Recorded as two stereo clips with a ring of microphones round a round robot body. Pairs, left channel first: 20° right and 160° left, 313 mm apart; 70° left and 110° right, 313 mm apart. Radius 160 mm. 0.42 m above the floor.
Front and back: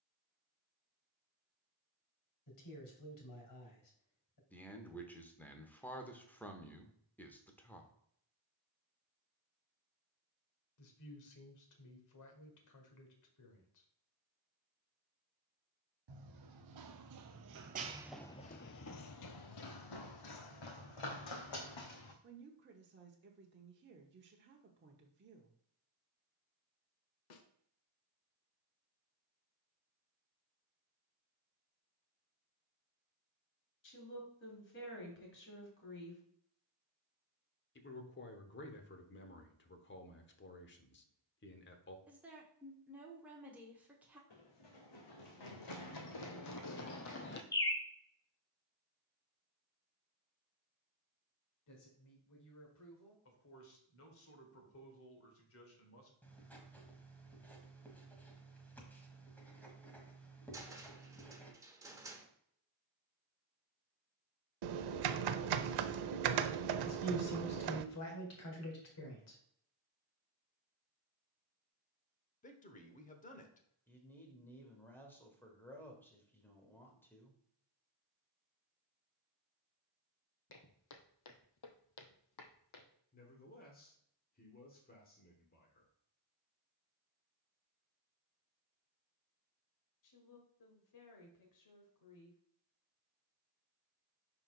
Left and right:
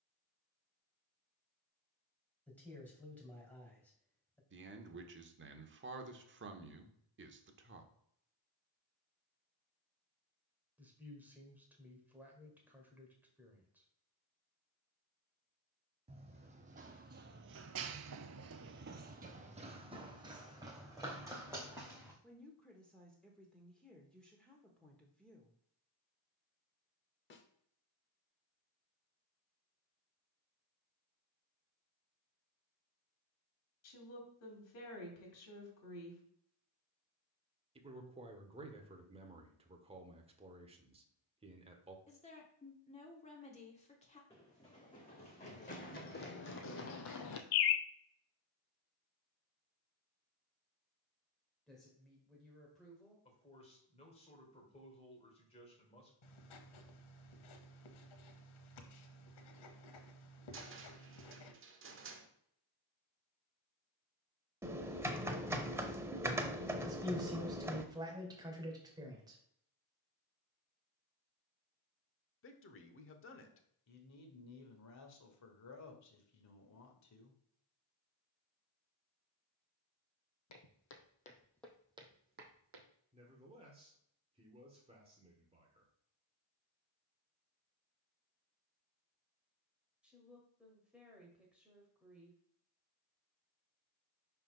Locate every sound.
2.5 s a man speaking: 20° right, 2.5 m
4.5 s a man speaking: 105° right, 0.9 m
10.8 s a man speaking: 30° right, 1.4 m
16.1 s running footsteps: 175° left, 1.3 m; by 22.1 s 30° right, 2.5 m
22.2 s a woman speaking: 155° left, 0.9 m
27.3 s a snare drum: 15° left, 0.9 m
33.8 s a woman speaking: 30° left, 2 m
37.8 s a man speaking: 50° right, 1.0 m
42.1 s a woman speaking: 80° left, 1.3 m
44.3 s running footsteps: 15° right, 2 m; by 47.4 s 35° left, 1.1 m
47.5 s a bird: 55° left, 0.6 m
51.7 s a man speaking: 20° right, 1.6 m
53.2 s a man speaking: straight ahead, 2.0 m
56.2 s writing: 60° left, 1.1 m
60.5 s a cupboard door: 130° right, 1.1 m
64.6 s typing on a keyboard: 165° left, 0.6 m
66.8 s a man speaking: 40° right, 2 m
72.4 s a man speaking: 35° left, 1.0 m
73.9 s a man speaking: 60° left, 1.5 m
80.5 s footsteps: 30° left, 1.4 m; by 82.9 s 65° right, 1.7 m
83.1 s a man speaking: 55° right, 1.3 m
90.0 s a woman speaking: 25° right, 1.5 m